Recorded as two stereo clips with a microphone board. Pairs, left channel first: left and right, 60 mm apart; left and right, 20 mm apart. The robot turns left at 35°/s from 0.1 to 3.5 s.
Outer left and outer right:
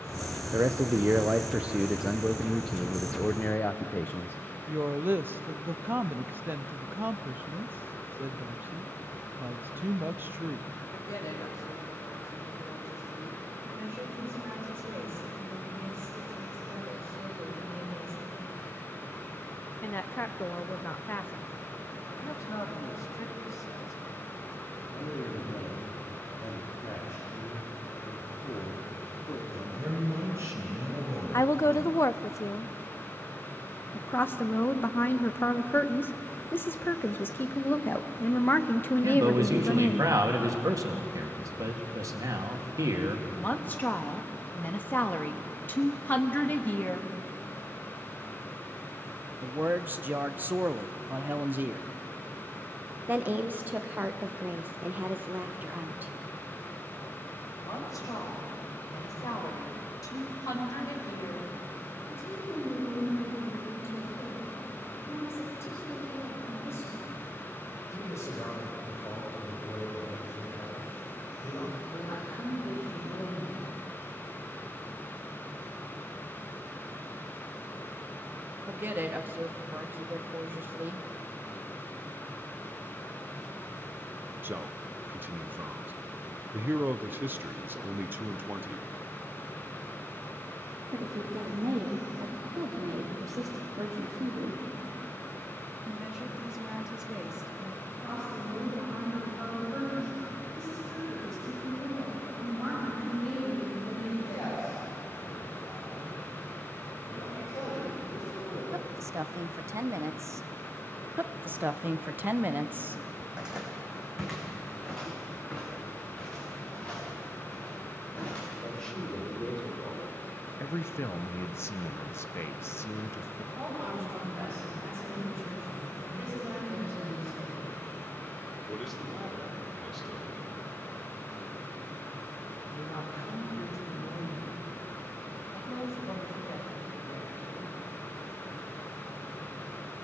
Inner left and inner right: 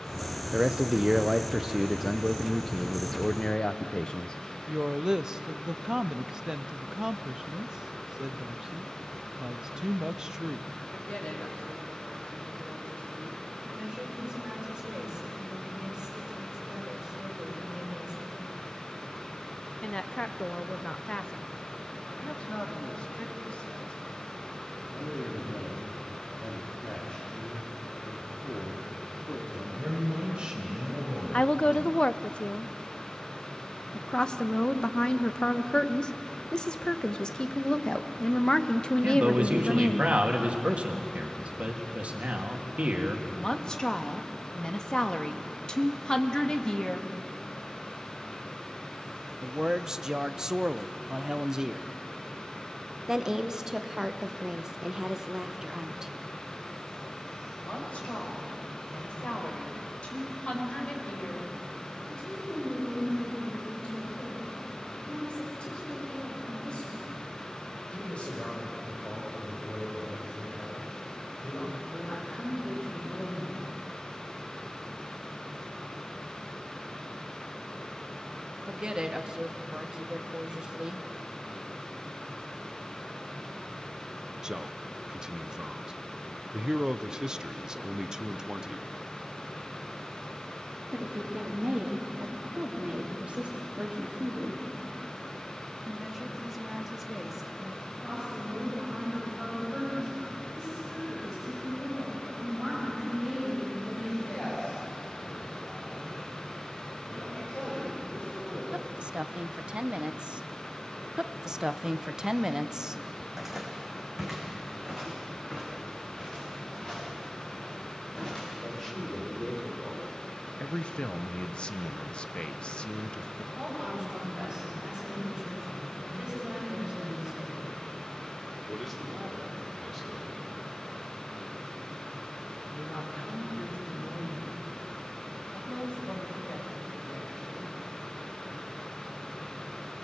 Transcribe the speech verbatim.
The rest of the year, life pursued its unbroken routine with its ordinary occupations. "Your list of the common extent of accomplishments," said Darcy, "hides too much truth." "Forget it, Humphrey." Enter Miss March's face, and the man stiffened his color slowly in the amazement. And that trap door was not fastened. "That's not in your stick to say." Earlier in the day, one crashed through a cord broke on very much in a road. "I will go to the wharf with you." Across the road, behind her parlor curtains, Missus Perkins was keeping lookout and remarking to a neighbor. Cambo was usually proud of his personal appearance, but just now, here... A month's trial, and then a salary, two hundred a year. The words jarred sorely on Helen's ear. Then Ames took heart of grace and had his laughter out. A month's trial, and a salary, two hundred a year. Missus Arnold called to the boy who had been out. "The uncle will not come here to blame you." "Forget it," observed Darcy boisterously. "So," continued Franz, "the hero of this history is only two and twenty." "But if you've got a maid, a good maid," persisted Bertie feebly. He measured Miss March's waist. Across the road behind her parlor curtains, Missus Perkins was keeping lookout and remarking to a neighbor in the lane. "Yes," "let me tell you, this little..." Put the stuffing for ten minutes. Put the stuffing for ten minutes. But she was miserable. Every film he had seen in space seemed to... Paul Armstrong got some fascinating trips from his gliders in this day. "What is the matter?" asked Hilda. "We're not come here to blame you. The hills don't forget what you have to do."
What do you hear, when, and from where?
0.5 s a man speaking: 115° right, 0.6 m; by 4.4 s 140° left, 0.6 m
4.7 s a woman speaking: 35° right (ahead or behind), 0.5 m
10.9 s a woman speaking: 65° left (ahead or behind), 3 m
13.6 s a woman speaking: 35° right (ahead or behind), 4.5 m
19.8 s a woman speaking: 35° left (ahead or behind), 0.6 m
22.1 s a man speaking: 60° left (ahead or behind), 2.5 m
24.8 s a man speaking: 65° left (ahead or behind), 3.5 m
29.5 s a man speaking: 45° right (ahead or behind), 5 m
31.3 s a woman speaking: 50° left (ahead or behind), 0.6 m
33.9 s a woman speaking: 35° left (ahead or behind), 0.9 m
39.0 s a man speaking: 70° right (ahead or behind), 2 m
43.4 s a woman speaking: 35° left (ahead or behind), 1.4 m
49.4 s a man speaking: 30° right (ahead or behind), 0.7 m
53.1 s a woman speaking: 30° right (ahead or behind), 1.1 m
57.6 s a woman speaking: 80° left, 5 m
62.1 s a woman speaking: 45° left (ahead or behind), 5 m
67.9 s a man speaking: 55° left (ahead or behind), 6 m
71.9 s a woman speaking: 80° left, 5 m
78.7 s a woman speaking: 35° right (ahead or behind), 1.6 m
84.4 s a man speaking: 35° right (ahead or behind), 0.6 m
90.9 s a woman speaking: 60° right (ahead or behind), 2.5 m
95.8 s a woman speaking: 10° right (ahead or behind), 2.0 m
97.8 s a woman speaking: 15° left (ahead or behind), 7.5 m
104.2 s a man speaking: 75° left (ahead or behind), 6 m
108.7 s a woman speaking: 55° right (ahead or behind), 0.7 m
111.2 s a woman speaking: 30° right (ahead or behind), 0.7 m
113.2 s footsteps: 15° right (ahead or behind), 3.5 m; by 118.5 s 25° left (ahead or behind), 10 m
118.6 s a man speaking: 15° left (ahead or behind), 4.5 m
120.6 s a man speaking: 45° left (ahead or behind), 0.7 m
123.5 s a woman speaking: 30° right (ahead or behind), 7 m
128.7 s a man speaking: 5° left (ahead or behind), 3.5 m
132.7 s a woman speaking: 60° left (ahead or behind), 4 m
135.5 s a man speaking: 55° left (ahead or behind), 7 m